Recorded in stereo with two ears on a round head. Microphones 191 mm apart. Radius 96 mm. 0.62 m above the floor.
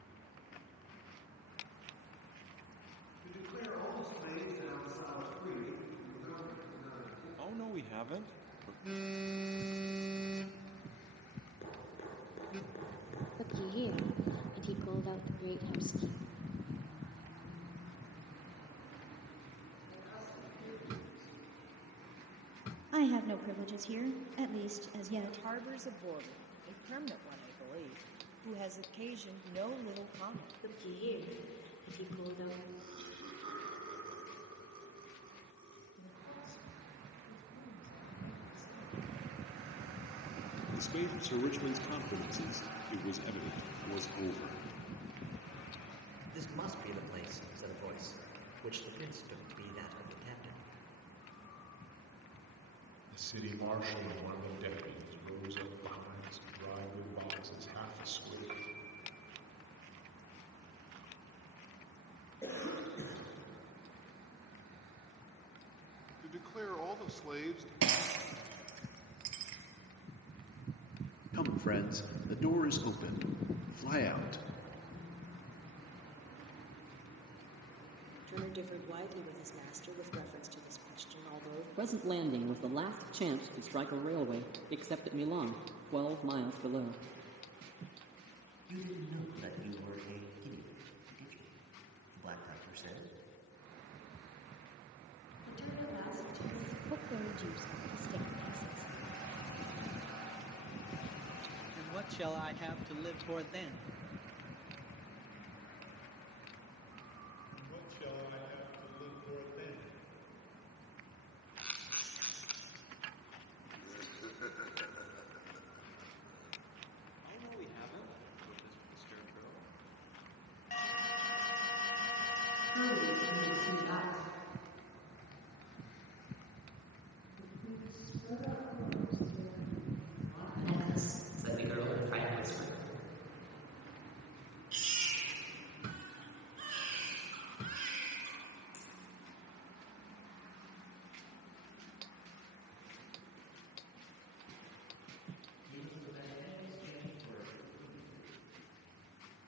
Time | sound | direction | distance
3.2 | a man speaking | 50° left (ahead or behind) | 3 m
7.4 | a man speaking | 30° right (ahead or behind) | 0.6 m
8.8 | a phone buzzing | 5° right (ahead or behind) | 0.9 m
11.6 | dripping | 35° left (ahead or behind) | 5 m
13.4 | a woman speaking | 20° left (ahead or behind) | 1.0 m
19.9 | a man speaking | 75° left (ahead or behind) | 9 m
22.9 | a woman speaking | 30° right (ahead or behind) | 0.9 m
25.2 | a woman speaking | 30° right (ahead or behind) | 0.7 m
30.6 | a woman speaking | 65° left (ahead or behind) | 2 m
32.7 | laughter | 20° right (ahead or behind) | 6.5 m
36.0 | a woman speaking | 60° left (ahead or behind) | 3 m
40.7 | a man speaking | 35° left (ahead or behind) | 1.1 m
46.3 | a man speaking | 45° right (ahead or behind) | 2.5 m
53.1 | a man speaking | 70° right (ahead or behind) | 2.5 m
58.5 | a piano | 35° right (ahead or behind) | 1.1 m
62.4 | a cough | 10° left (ahead or behind) | 9 m
66.2 | a man speaking | centre (ahead or behind) | 1.1 m
67.8 | breaking glass | 65° right (ahead or behind) | 2 m
71.3 | a man speaking | 45° left (ahead or behind) | 1.1 m
78.3 | a woman speaking | 30° right (ahead or behind) | 1.6 m
81.8 | a man speaking | 30° right (ahead or behind) | 0.8 m
88.7 | a man speaking | 45° right (ahead or behind) | 3 m
95.5 | a woman speaking | 75° left (ahead or behind) | 4.5 m
96.9 | a woman speaking | 25° right (ahead or behind) | 0.9 m
101.8 | a man speaking | 5° right (ahead or behind) | 0.5 m
107.5 | a man speaking | 40° left (ahead or behind) | 3 m
111.6 | a camera shutter | 5° left (ahead or behind) | 1.6 m
113.8 | laughter | 20° left (ahead or behind) | 1.2 m
117.2 | a man speaking | 55° left (ahead or behind) | 1.9 m
120.7 | an alarm | 35° left (ahead or behind) | 4 m
122.7 | a woman speaking | 85° left | 6 m
127.4 | a woman speaking | 25° left (ahead or behind) | 7 m
130.6 | a man speaking | 80° right | 8 m
134.7 | a baby crying | 40° right (ahead or behind) | 4 m
138.7 | a finger snap | 80° left | 9.5 m
145.7 | a man speaking | 75° left (ahead or behind) | 5 m